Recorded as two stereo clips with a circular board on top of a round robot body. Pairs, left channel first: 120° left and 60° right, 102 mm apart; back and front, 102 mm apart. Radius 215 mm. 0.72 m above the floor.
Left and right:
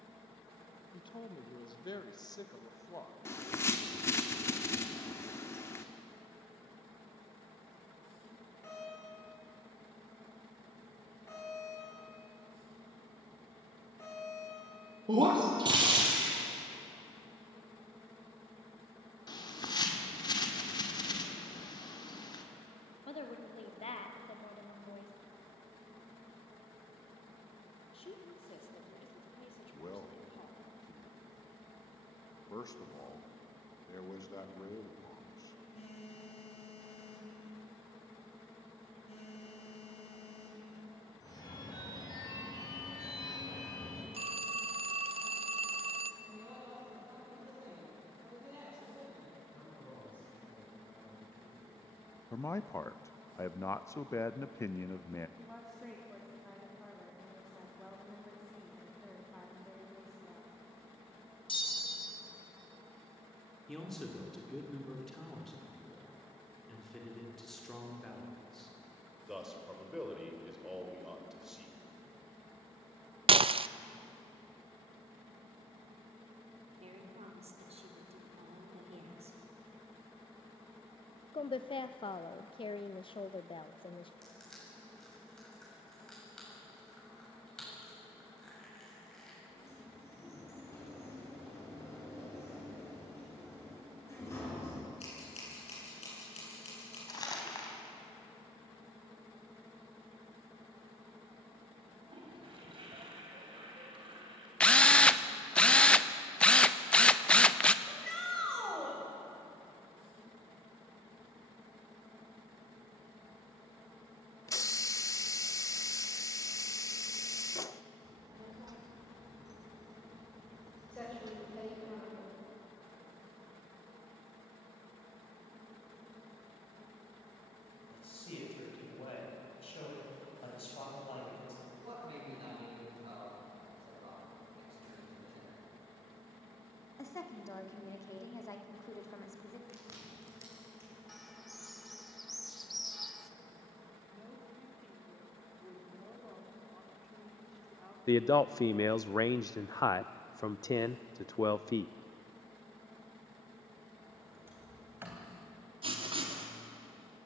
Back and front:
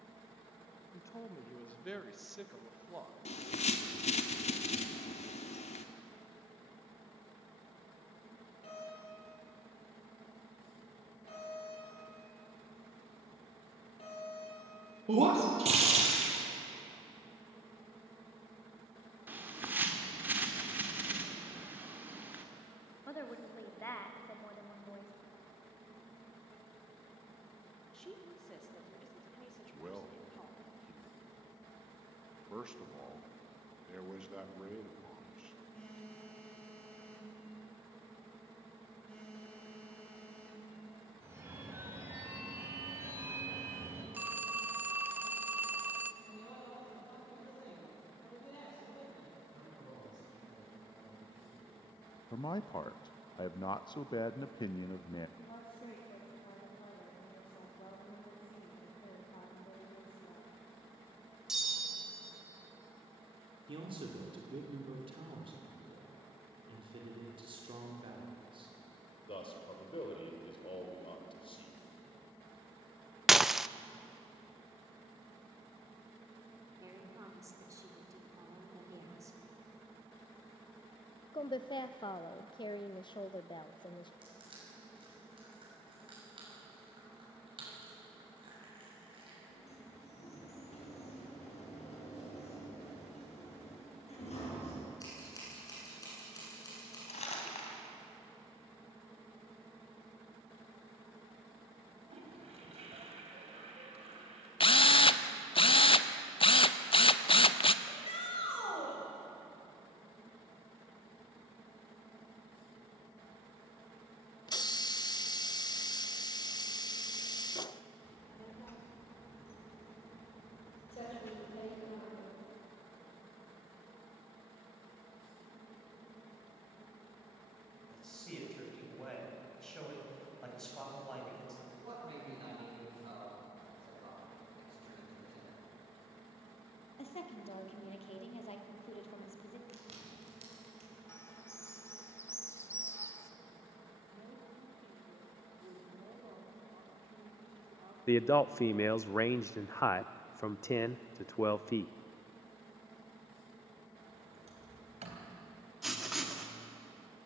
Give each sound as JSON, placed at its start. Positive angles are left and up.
{"t": 0.9, "sound": "a man speaking", "azimuth_deg": 130, "distance_m": 1.5}
{"t": 3.2, "sound": "a bird", "azimuth_deg": -175, "distance_m": 0.6}
{"t": 8.6, "sound": "a doorbell", "azimuth_deg": 180, "distance_m": 5.0}
{"t": 15.1, "sound": "breaking glass", "azimuth_deg": -15, "distance_m": 3.0}
{"t": 19.3, "sound": "a bird", "azimuth_deg": 70, "distance_m": 1.9}
{"t": 23.1, "sound": "a woman speaking", "azimuth_deg": 115, "distance_m": 2.0}
{"t": 27.9, "sound": "a woman speaking", "azimuth_deg": 95, "distance_m": 2.0}
{"t": 29.6, "sound": "a man speaking", "azimuth_deg": 80, "distance_m": 1.6}
{"t": 35.7, "sound": "a phone buzzing", "azimuth_deg": 100, "distance_m": 2.5}
{"t": 41.2, "sound": "a phone ringing", "azimuth_deg": 65, "distance_m": 3.5}
{"t": 44.1, "sound": "a phone ringing", "azimuth_deg": -70, "distance_m": 0.8}
{"t": 46.2, "sound": "a man speaking", "azimuth_deg": -130, "distance_m": 9.5}
{"t": 49.5, "sound": "a man speaking", "azimuth_deg": 50, "distance_m": 10.0}
{"t": 52.3, "sound": "a man speaking", "azimuth_deg": 170, "distance_m": 0.6}
{"t": 55.4, "sound": "a woman speaking", "azimuth_deg": -150, "distance_m": 2.5}
{"t": 61.5, "sound": "a bell", "azimuth_deg": 85, "distance_m": 3.5}
{"t": 63.7, "sound": "a man speaking", "azimuth_deg": 35, "distance_m": 2.5}
{"t": 69.3, "sound": "a man speaking", "azimuth_deg": -145, "distance_m": 3.0}
{"t": 73.3, "sound": "dishes clattering", "azimuth_deg": -90, "distance_m": 0.5}
{"t": 76.8, "sound": "a woman speaking", "azimuth_deg": -60, "distance_m": 3.0}
{"t": 81.3, "sound": "a woman speaking", "azimuth_deg": 145, "distance_m": 0.7}
{"t": 84.2, "sound": "crushing", "azimuth_deg": 35, "distance_m": 7.0}
{"t": 89.5, "sound": "a sliding door", "azimuth_deg": -175, "distance_m": 7.0}
{"t": 95.0, "sound": "scissors", "azimuth_deg": 125, "distance_m": 9.5}
{"t": 97.1, "sound": "crumpling", "azimuth_deg": 175, "distance_m": 3.0}
{"t": 102.1, "sound": "a toilet flushing", "azimuth_deg": -20, "distance_m": 3.5}
{"t": 104.6, "sound": "a drill", "azimuth_deg": -160, "distance_m": 0.9}
{"t": 107.8, "sound": "a shout", "azimuth_deg": -155, "distance_m": 6.5}
{"t": 114.5, "sound": "a hiss", "azimuth_deg": 160, "distance_m": 0.6}
{"t": 118.0, "sound": "a child speaking", "azimuth_deg": -110, "distance_m": 3.0}
{"t": 120.9, "sound": "a woman speaking", "azimuth_deg": -160, "distance_m": 4.0}
{"t": 127.9, "sound": "a man speaking", "azimuth_deg": 95, "distance_m": 6.0}
{"t": 131.8, "sound": "a man speaking", "azimuth_deg": -30, "distance_m": 9.5}
{"t": 137.0, "sound": "a woman speaking", "azimuth_deg": 180, "distance_m": 2.5}
{"t": 139.7, "sound": "chewing", "azimuth_deg": 5, "distance_m": 5.5}
{"t": 141.1, "sound": "a bird", "azimuth_deg": -150, "distance_m": 1.2}
{"t": 144.1, "sound": "a woman speaking", "azimuth_deg": 30, "distance_m": 2.5}
{"t": 148.1, "sound": "a man speaking", "azimuth_deg": 135, "distance_m": 0.6}
{"t": 154.1, "sound": "a sliding door", "azimuth_deg": 10, "distance_m": 3.0}
{"t": 155.8, "sound": "writing", "azimuth_deg": -90, "distance_m": 2.5}